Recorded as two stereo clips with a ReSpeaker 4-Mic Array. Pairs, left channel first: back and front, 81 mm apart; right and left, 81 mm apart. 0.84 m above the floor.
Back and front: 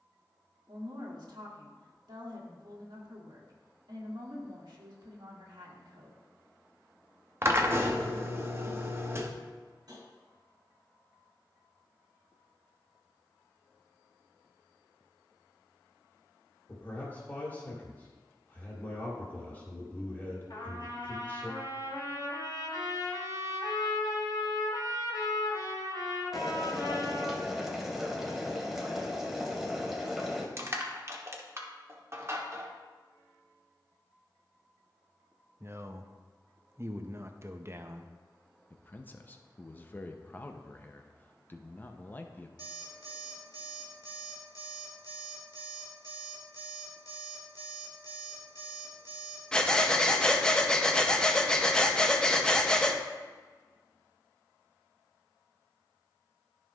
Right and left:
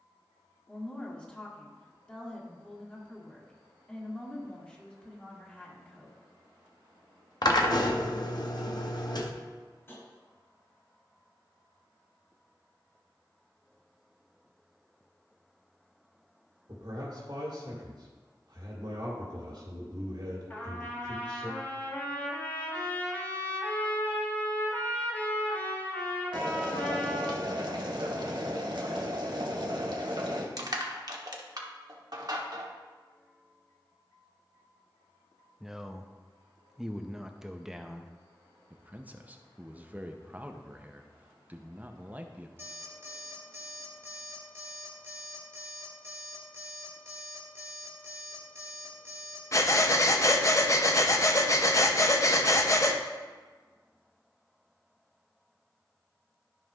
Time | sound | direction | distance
0.7 | a woman speaking | 15° right | 2.0 m
7.4 | a drill | 55° right | 0.8 m
9.9 | tapping | 35° right | 4 m
16.7 | a man speaking | 115° left | 3 m
20.5 | a trumpet | 155° right | 3.5 m
26.3 | boiling | 85° left | 1.4 m
30.6 | crushing | 55° left | 1.1 m
35.6 | a man speaking | 10° left | 0.5 m
38.7 | a man speaking | 140° left | 0.6 m
42.6 | an alarm clock | 150° left | 1.9 m
49.5 | breathing | 105° right | 0.6 m